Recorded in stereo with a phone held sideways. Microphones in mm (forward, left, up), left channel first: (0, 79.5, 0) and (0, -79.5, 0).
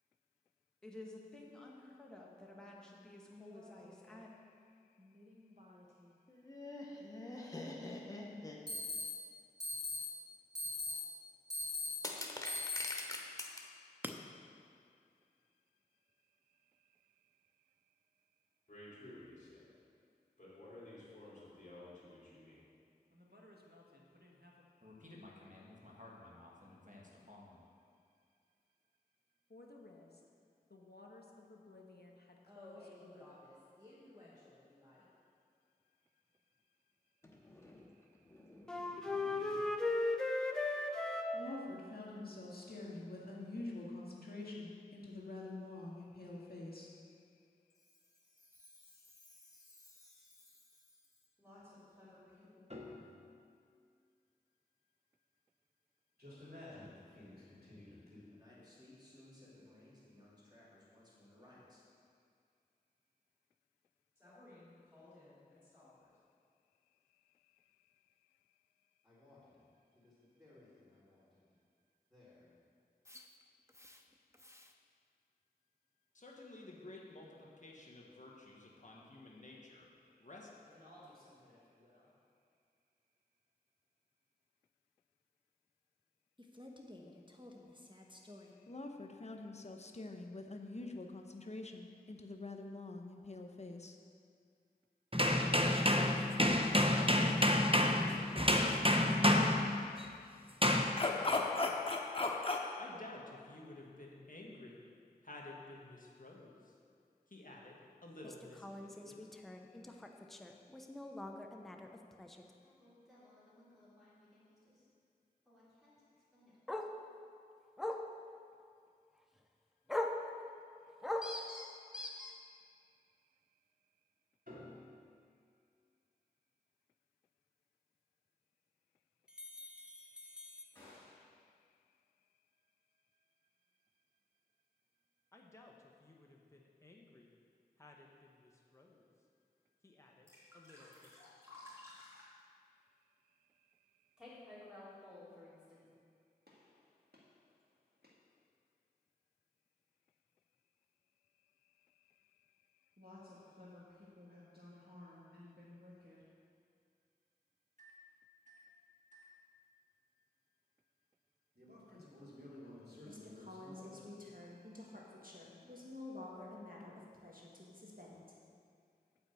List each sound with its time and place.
0.8 s a woman speaking: 5° left (ahead or behind), 1.4 m
3.3 s a woman speaking: 45° right (ahead or behind), 0.8 m
6.3 s laughter: 20° left (ahead or behind), 1.1 m
8.7 s an alarm: 25° right (ahead or behind), 3.5 m
12.0 s crushing: 20° left (ahead or behind), 1.0 m
14.0 s breaking glass: 10° right (ahead or behind), 0.6 m
18.7 s a man speaking: 50° left (ahead or behind), 3.5 m
23.1 s a man speaking: 80° right, 1.4 m
24.8 s a man speaking: 55° right (ahead or behind), 1.4 m
29.5 s a woman speaking: 90° left, 1.1 m
32.5 s a woman speaking: 25° right (ahead or behind), 1.4 m
37.2 s a sliding door: 15° left (ahead or behind), 1.0 m
38.7 s a flute: 5° left (ahead or behind), 0.6 m
41.3 s a woman speaking: 75° left (ahead or behind), 1.8 m
47.7 s a chime: 20° left (ahead or behind), 1.2 m
51.4 s a woman speaking: 15° right (ahead or behind), 4 m
52.7 s a piano: 40° right (ahead or behind), 1.0 m
56.2 s a man speaking: 75° right (ahead or behind), 3 m
58.3 s a man speaking: 25° right (ahead or behind), 3 m
64.2 s a woman speaking: 15° right (ahead or behind), 4.5 m
69.0 s a man speaking: 5° right (ahead or behind), 3.5 m
73.0 s a splash: 15° right (ahead or behind), 0.5 m
76.2 s a man speaking: 50° left (ahead or behind), 1.3 m
80.6 s a man speaking: 65° right (ahead or behind), 3.5 m
86.4 s a woman speaking: 30° right (ahead or behind), 1.1 m
88.7 s a woman speaking: 45° left (ahead or behind), 0.8 m
95.1 s hammering: 35° right (ahead or behind), 0.6 m
101.0 s a dog barking: 35° left (ahead or behind), 0.8 m
102.8 s a woman speaking: 60° left (ahead or behind), 1.4 m
108.2 s a woman speaking: centre (ahead or behind), 0.7 m
112.6 s a woman speaking: centre (ahead or behind), 3 m
116.7 s a dog barking: centre (ahead or behind), 0.6 m
121.2 s a squeak: 5° right (ahead or behind), 1.0 m
124.5 s a piano: 60° right (ahead or behind), 2 m
129.3 s a bell: 5° right (ahead or behind), 0.5 m
130.8 s a gunshot: 15° left (ahead or behind), 3.5 m
135.3 s a woman speaking: 20° left (ahead or behind), 0.9 m
140.3 s dripping: 15° right (ahead or behind), 4 m
144.2 s a woman speaking: 5° right (ahead or behind), 3.5 m
146.5 s a gunshot: 85° right, 1.6 m
153.0 s a woman speaking: 80° right, 1.6 m
157.8 s a microwave: 50° right (ahead or behind), 1.7 m
161.6 s a man speaking: 85° right, 2.5 m
163.1 s a woman speaking: 60° right (ahead or behind), 1.7 m